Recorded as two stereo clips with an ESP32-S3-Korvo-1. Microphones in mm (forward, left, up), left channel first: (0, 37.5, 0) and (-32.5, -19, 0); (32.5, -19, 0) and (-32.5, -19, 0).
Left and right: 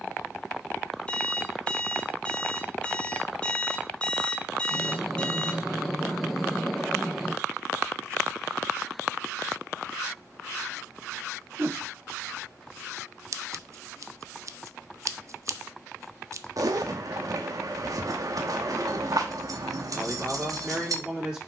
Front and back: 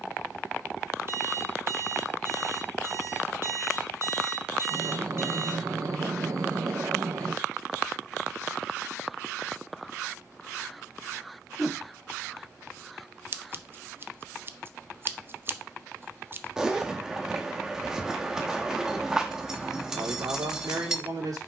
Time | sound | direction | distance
1.1 | an alarm clock | 135° left | 2.5 m
4.7 | breathing | 150° left | 1.1 m
11.6 | a whoosh | 95° right | 0.7 m
13.3 | scissors | 135° right | 0.6 m
16.6 | a zipper | 100° right | 1.2 m
20.0 | a man speaking | 170° left | 3.5 m